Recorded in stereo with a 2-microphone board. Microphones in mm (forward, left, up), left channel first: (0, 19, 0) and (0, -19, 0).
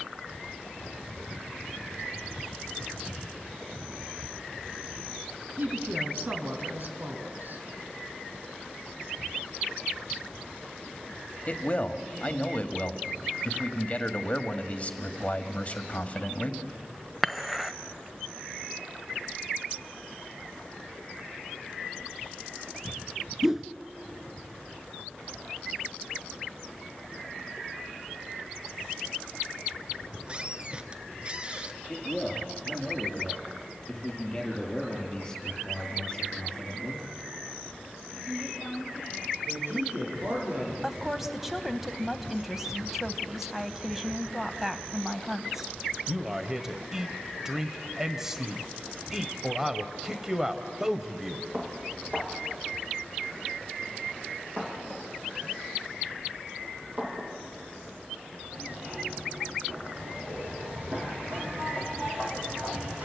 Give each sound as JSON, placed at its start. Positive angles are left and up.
{"t": 5.6, "sound": "a woman speaking", "side_deg": -50, "distance_m": 3.0}
{"t": 11.5, "sound": "a man speaking", "side_deg": 35, "distance_m": 1.3}
{"t": 17.2, "sound": "dishes clattering", "side_deg": -5, "distance_m": 0.8}
{"t": 23.4, "sound": "a whoosh", "side_deg": -15, "distance_m": 0.5}
{"t": 29.9, "sound": "a squeak", "side_deg": -25, "distance_m": 0.9}
{"t": 31.9, "sound": "a man speaking", "side_deg": 25, "distance_m": 8.0}
{"t": 38.1, "sound": "a woman speaking", "side_deg": 10, "distance_m": 4.0}
{"t": 39.5, "sound": "a man speaking", "side_deg": -60, "distance_m": 7.5}
{"t": 40.8, "sound": "a woman speaking", "side_deg": -10, "distance_m": 1.3}
{"t": 46.1, "sound": "a man speaking", "side_deg": -10, "distance_m": 1.0}
{"t": 51.5, "sound": "dishes clattering", "side_deg": -40, "distance_m": 9.0}
{"t": 58.5, "sound": "a zipper", "side_deg": -45, "distance_m": 5.5}